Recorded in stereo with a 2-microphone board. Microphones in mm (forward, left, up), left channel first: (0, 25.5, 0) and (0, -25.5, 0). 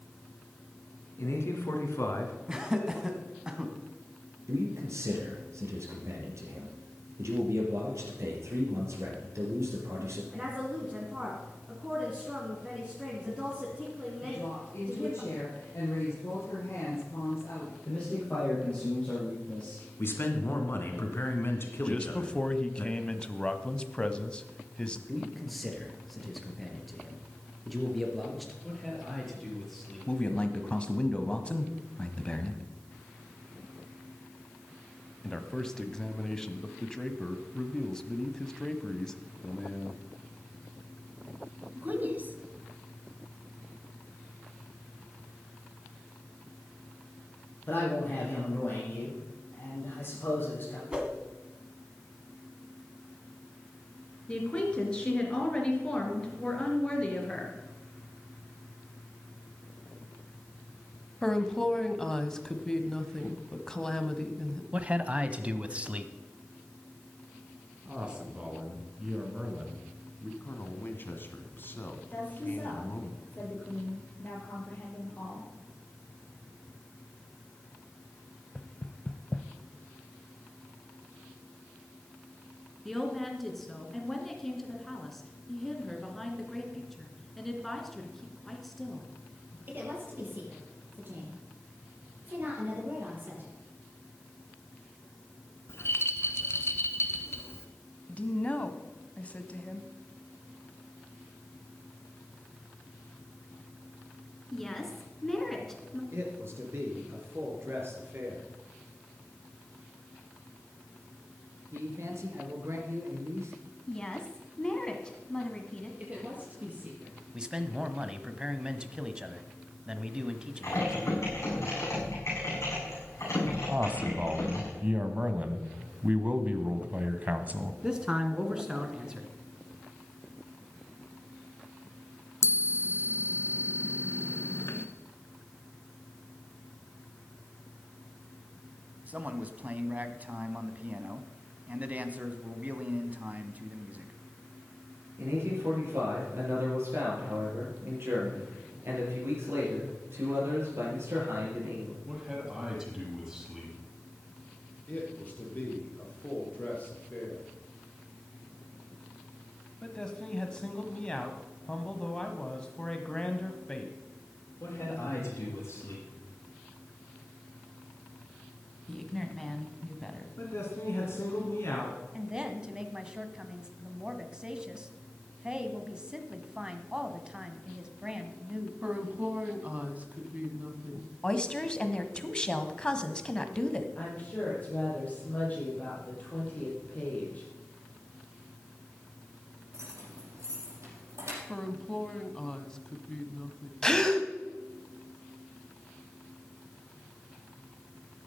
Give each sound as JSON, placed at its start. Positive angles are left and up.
{"t": 1.2, "sound": "a man speaking", "side_deg": 60, "distance_m": 2.5}
{"t": 2.5, "sound": "laughter", "side_deg": -10, "distance_m": 2.0}
{"t": 4.5, "sound": "a man speaking", "side_deg": -65, "distance_m": 4.0}
{"t": 10.3, "sound": "a woman speaking", "side_deg": -15, "distance_m": 2.5}
{"t": 14.2, "sound": "a woman speaking", "side_deg": 60, "distance_m": 5.0}
{"t": 17.9, "sound": "a man speaking", "side_deg": 20, "distance_m": 6.5}
{"t": 20.0, "sound": "a man speaking", "side_deg": 50, "distance_m": 2.0}
{"t": 21.9, "sound": "a man speaking", "side_deg": 20, "distance_m": 1.0}
{"t": 25.1, "sound": "a man speaking", "side_deg": 0, "distance_m": 3.0}
{"t": 28.6, "sound": "a man speaking", "side_deg": 5, "distance_m": 5.5}
{"t": 30.1, "sound": "a man speaking", "side_deg": 25, "distance_m": 1.2}
{"t": 35.2, "sound": "a man speaking", "side_deg": 10, "distance_m": 1.1}
{"t": 41.8, "sound": "a woman speaking", "side_deg": -35, "distance_m": 1.8}
{"t": 47.7, "sound": "a man speaking", "side_deg": 40, "distance_m": 7.0}
{"t": 50.9, "sound": "a whoosh", "side_deg": -20, "distance_m": 1.8}
{"t": 54.3, "sound": "a woman speaking", "side_deg": 20, "distance_m": 3.5}
{"t": 61.2, "sound": "a woman speaking", "side_deg": 10, "distance_m": 1.1}
{"t": 64.7, "sound": "a man speaking", "side_deg": -25, "distance_m": 1.0}
{"t": 67.8, "sound": "a man speaking", "side_deg": -20, "distance_m": 3.0}
{"t": 70.4, "sound": "a man speaking", "side_deg": 45, "distance_m": 1.7}
{"t": 72.1, "sound": "a woman speaking", "side_deg": 35, "distance_m": 5.0}
{"t": 78.5, "sound": "knocking", "side_deg": 15, "distance_m": 0.8}
{"t": 82.8, "sound": "a woman speaking", "side_deg": 5, "distance_m": 2.5}
{"t": 89.7, "sound": "a woman speaking", "side_deg": -40, "distance_m": 6.0}
{"t": 95.7, "sound": "a rattle", "side_deg": 55, "distance_m": 1.2}
{"t": 98.1, "sound": "a woman speaking", "side_deg": 30, "distance_m": 1.1}
{"t": 104.5, "sound": "a woman speaking", "side_deg": 10, "distance_m": 2.5}
{"t": 106.1, "sound": "a man speaking", "side_deg": -50, "distance_m": 4.0}
{"t": 111.7, "sound": "a man speaking", "side_deg": -60, "distance_m": 3.0}
{"t": 113.9, "sound": "a woman speaking", "side_deg": 15, "distance_m": 1.3}
{"t": 116.0, "sound": "a woman speaking", "side_deg": -30, "distance_m": 6.5}
{"t": 117.3, "sound": "a man speaking", "side_deg": -15, "distance_m": 1.1}
{"t": 120.6, "sound": "typing on a keyboard", "side_deg": 70, "distance_m": 7.5}
{"t": 123.7, "sound": "a man speaking", "side_deg": -30, "distance_m": 1.1}
{"t": 127.8, "sound": "a man speaking", "side_deg": -15, "distance_m": 2.0}
{"t": 132.4, "sound": "a chime", "side_deg": 60, "distance_m": 0.9}
{"t": 139.1, "sound": "a man speaking", "side_deg": -30, "distance_m": 1.2}
{"t": 145.2, "sound": "a man speaking", "side_deg": -55, "distance_m": 6.0}
{"t": 152.1, "sound": "a man speaking", "side_deg": -15, "distance_m": 5.5}
{"t": 154.9, "sound": "a man speaking", "side_deg": 30, "distance_m": 4.5}
{"t": 159.8, "sound": "a man speaking", "side_deg": 20, "distance_m": 1.1}
{"t": 164.6, "sound": "a man speaking", "side_deg": 60, "distance_m": 7.0}
{"t": 168.9, "sound": "a woman speaking", "side_deg": 5, "distance_m": 1.7}
{"t": 170.4, "sound": "a man speaking", "side_deg": 55, "distance_m": 2.5}
{"t": 172.1, "sound": "a woman speaking", "side_deg": -15, "distance_m": 1.4}
{"t": 178.8, "sound": "a woman speaking", "side_deg": -30, "distance_m": 1.8}
{"t": 181.2, "sound": "a woman speaking", "side_deg": 20, "distance_m": 1.2}
{"t": 183.9, "sound": "a woman speaking", "side_deg": 30, "distance_m": 5.0}
{"t": 189.7, "sound": "keys jangling", "side_deg": -65, "distance_m": 5.5}
{"t": 191.5, "sound": "a woman speaking", "side_deg": 15, "distance_m": 1.3}
{"t": 193.8, "sound": "a gasp", "side_deg": 15, "distance_m": 1.2}